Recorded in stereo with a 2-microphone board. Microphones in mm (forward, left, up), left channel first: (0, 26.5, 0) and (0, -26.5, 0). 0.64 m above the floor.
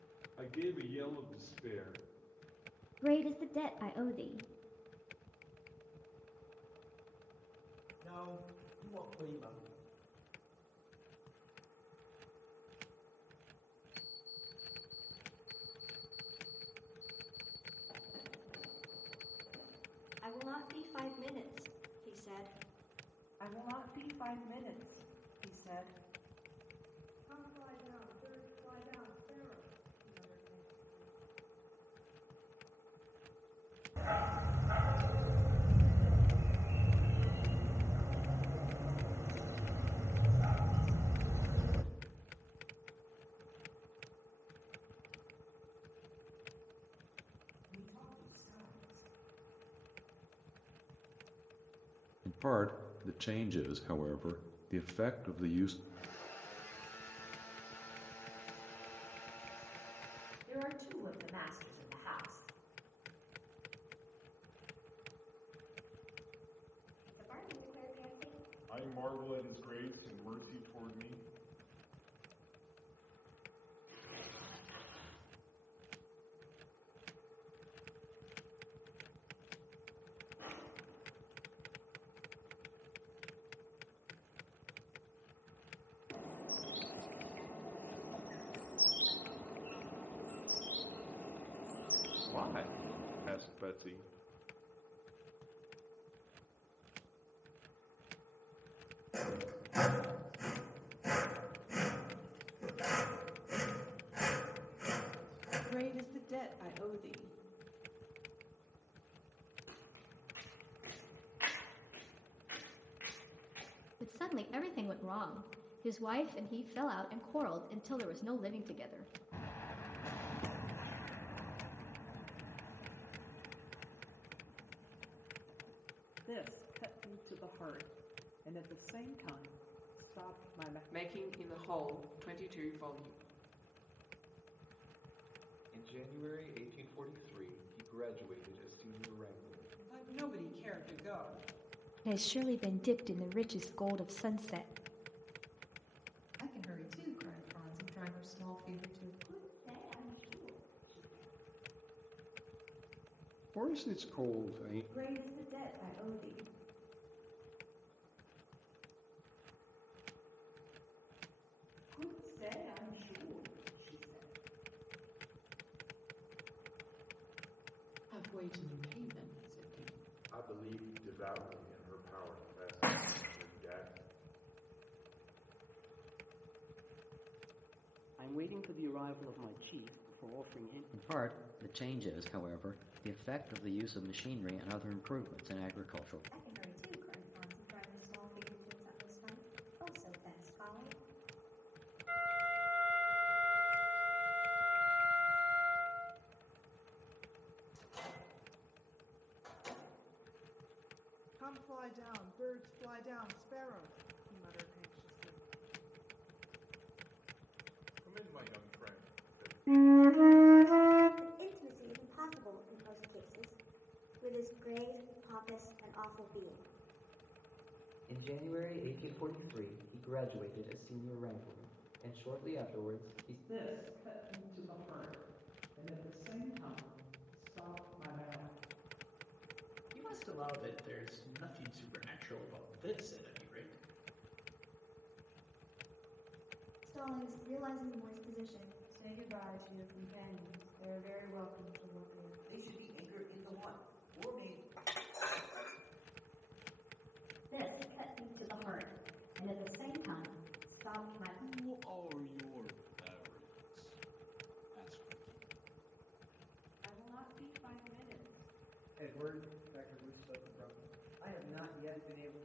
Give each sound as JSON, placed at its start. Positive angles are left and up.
{"t": 0.4, "sound": "a man speaking", "side_deg": 40, "distance_m": 2.0}
{"t": 3.0, "sound": "a woman speaking", "side_deg": 25, "distance_m": 0.6}
{"t": 8.0, "sound": "a man speaking", "side_deg": -15, "distance_m": 3.5}
{"t": 13.9, "sound": "an alarm clock", "side_deg": 30, "distance_m": 5.5}
{"t": 20.2, "sound": "a woman speaking", "side_deg": -10, "distance_m": 1.9}
{"t": 23.4, "sound": "a woman speaking", "side_deg": 60, "distance_m": 3.0}
{"t": 27.3, "sound": "a woman speaking", "side_deg": -70, "distance_m": 3.0}
{"t": 34.0, "sound": "a dog barking", "side_deg": -75, "distance_m": 0.8}
{"t": 47.7, "sound": "a man speaking", "side_deg": -60, "distance_m": 9.0}
{"t": 52.2, "sound": "a man speaking", "side_deg": -10, "distance_m": 0.5}
{"t": 55.8, "sound": "a blender", "side_deg": 55, "distance_m": 4.5}
{"t": 60.5, "sound": "a woman speaking", "side_deg": -60, "distance_m": 5.0}
{"t": 67.1, "sound": "a woman speaking", "side_deg": 45, "distance_m": 5.5}
{"t": 68.7, "sound": "a man speaking", "side_deg": 50, "distance_m": 3.0}
{"t": 73.9, "sound": "tearing paper", "side_deg": -35, "distance_m": 4.5}
{"t": 80.4, "sound": "crushing", "side_deg": -40, "distance_m": 7.0}
{"t": 86.1, "sound": "a bird", "side_deg": 40, "distance_m": 6.0}
{"t": 92.3, "sound": "a man speaking", "side_deg": -25, "distance_m": 0.7}
{"t": 99.1, "sound": "sawing", "side_deg": 0, "distance_m": 4.5}
{"t": 105.7, "sound": "a woman speaking", "side_deg": 15, "distance_m": 1.7}
{"t": 109.7, "sound": "footsteps", "side_deg": -85, "distance_m": 5.5}
{"t": 114.0, "sound": "a woman speaking", "side_deg": 20, "distance_m": 0.7}
{"t": 119.3, "sound": "an explosion", "side_deg": 55, "distance_m": 0.7}
{"t": 126.3, "sound": "a woman speaking", "side_deg": 45, "distance_m": 0.9}
{"t": 130.9, "sound": "a woman speaking", "side_deg": 10, "distance_m": 1.3}
{"t": 135.7, "sound": "a man speaking", "side_deg": -25, "distance_m": 2.0}
{"t": 139.8, "sound": "a woman speaking", "side_deg": 0, "distance_m": 3.5}
{"t": 142.1, "sound": "a woman speaking", "side_deg": 15, "distance_m": 0.7}
{"t": 146.4, "sound": "a woman speaking", "side_deg": 5, "distance_m": 5.0}
{"t": 149.2, "sound": "a woman speaking", "side_deg": -50, "distance_m": 6.5}
{"t": 153.6, "sound": "a man speaking", "side_deg": 0, "distance_m": 0.7}
{"t": 154.9, "sound": "a woman speaking", "side_deg": -50, "distance_m": 4.5}
{"t": 161.9, "sound": "a woman speaking", "side_deg": -60, "distance_m": 4.0}
{"t": 168.1, "sound": "a woman speaking", "side_deg": 10, "distance_m": 2.5}
{"t": 170.3, "sound": "a man speaking", "side_deg": 25, "distance_m": 6.0}
{"t": 172.8, "sound": "breaking glass", "side_deg": 40, "distance_m": 5.5}
{"t": 178.2, "sound": "a woman speaking", "side_deg": -35, "distance_m": 0.8}
{"t": 180.9, "sound": "a man speaking", "side_deg": 20, "distance_m": 0.6}
{"t": 186.3, "sound": "a woman speaking", "side_deg": -65, "distance_m": 3.0}
{"t": 192.1, "sound": "a flute", "side_deg": -25, "distance_m": 0.9}
{"t": 197.8, "sound": "a microwave", "side_deg": 0, "distance_m": 5.0}
{"t": 201.4, "sound": "a woman speaking", "side_deg": -15, "distance_m": 0.8}
{"t": 208.0, "sound": "a man speaking", "side_deg": -70, "distance_m": 1.9}
{"t": 209.7, "sound": "a flute", "side_deg": -60, "distance_m": 0.6}
{"t": 211.2, "sound": "a woman speaking", "side_deg": -70, "distance_m": 1.7}
{"t": 218.1, "sound": "a man speaking", "side_deg": 40, "distance_m": 2.5}
{"t": 223.5, "sound": "a woman speaking", "side_deg": -60, "distance_m": 6.5}
{"t": 229.9, "sound": "a man speaking", "side_deg": 15, "distance_m": 5.0}
{"t": 236.8, "sound": "a woman speaking", "side_deg": -20, "distance_m": 5.0}
{"t": 238.9, "sound": "a woman speaking", "side_deg": -65, "distance_m": 6.0}
{"t": 242.5, "sound": "a man speaking", "side_deg": -60, "distance_m": 5.0}
{"t": 244.8, "sound": "dishes clattering", "side_deg": 75, "distance_m": 2.0}
{"t": 247.5, "sound": "a woman speaking", "side_deg": -55, "distance_m": 8.5}
{"t": 251.4, "sound": "a man speaking", "side_deg": 5, "distance_m": 1.1}
{"t": 256.8, "sound": "a woman speaking", "side_deg": -30, "distance_m": 7.5}
{"t": 259.0, "sound": "a man speaking", "side_deg": -60, "distance_m": 4.5}